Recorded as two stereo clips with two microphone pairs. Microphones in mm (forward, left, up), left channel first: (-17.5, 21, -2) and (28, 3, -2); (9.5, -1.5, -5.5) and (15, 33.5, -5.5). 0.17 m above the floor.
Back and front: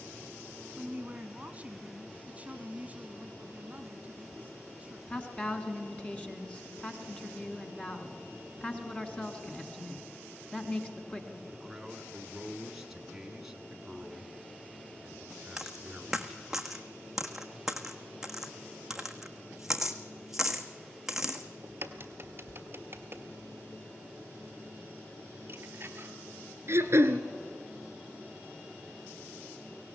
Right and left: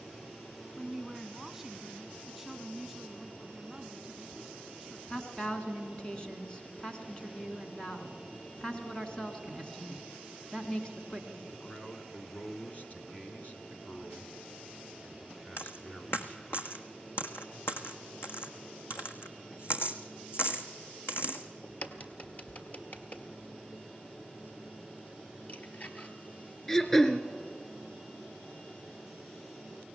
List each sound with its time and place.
0.8 s a woman speaking: 5° right, 1.2 m
5.1 s a woman speaking: 155° right, 1.9 m
11.5 s a man speaking: 105° right, 2 m
15.6 s a dropped coin: 105° right, 1.3 m
21.6 s a crack: 60° right, 1.2 m
26.7 s throat clearing: 30° right, 1.7 m